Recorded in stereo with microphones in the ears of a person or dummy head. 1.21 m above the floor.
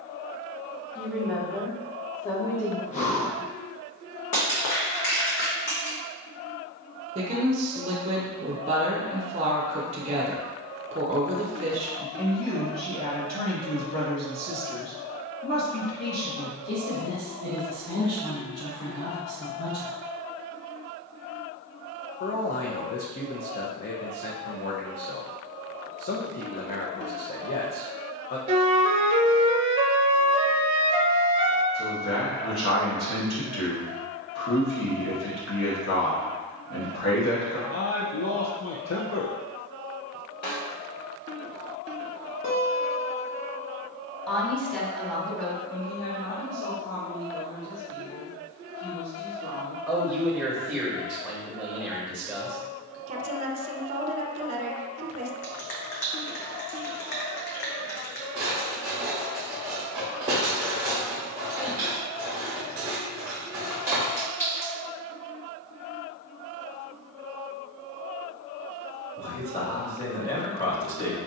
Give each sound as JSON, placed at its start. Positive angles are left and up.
{"t": 0.9, "sound": "a woman speaking", "side_deg": -10, "distance_m": 0.8}
{"t": 2.9, "sound": "breathing", "side_deg": 45, "distance_m": 0.7}
{"t": 4.3, "sound": "crushing", "side_deg": 60, "distance_m": 1.0}
{"t": 7.2, "sound": "a woman speaking", "side_deg": -35, "distance_m": 0.6}
{"t": 12.2, "sound": "a woman speaking", "side_deg": 60, "distance_m": 1.7}
{"t": 16.6, "sound": "a woman speaking", "side_deg": 65, "distance_m": 2.0}
{"t": 22.2, "sound": "a man speaking", "side_deg": 45, "distance_m": 0.7}
{"t": 28.5, "sound": "a flute", "side_deg": -30, "distance_m": 0.7}
{"t": 31.7, "sound": "a man speaking", "side_deg": 60, "distance_m": 1.5}
{"t": 37.7, "sound": "a man speaking", "side_deg": 70, "distance_m": 0.6}
{"t": 40.4, "sound": "a snare drum", "side_deg": 55, "distance_m": 1.2}
{"t": 42.4, "sound": "a guitar", "side_deg": 60, "distance_m": 1.1}
{"t": 44.3, "sound": "a woman speaking", "side_deg": 5, "distance_m": 1.2}
{"t": 45.7, "sound": "a woman speaking", "side_deg": 40, "distance_m": 1.5}
{"t": 49.9, "sound": "a man speaking", "side_deg": -10, "distance_m": 1.2}
{"t": 53.1, "sound": "a woman speaking", "side_deg": -35, "distance_m": 0.6}
{"t": 55.4, "sound": "a finger snap", "side_deg": 50, "distance_m": 0.8}
{"t": 58.4, "sound": "a drawer", "side_deg": -15, "distance_m": 1.0}
{"t": 64.2, "sound": "a clink", "side_deg": 40, "distance_m": 1.3}
{"t": 69.2, "sound": "a man speaking", "side_deg": 30, "distance_m": 1.5}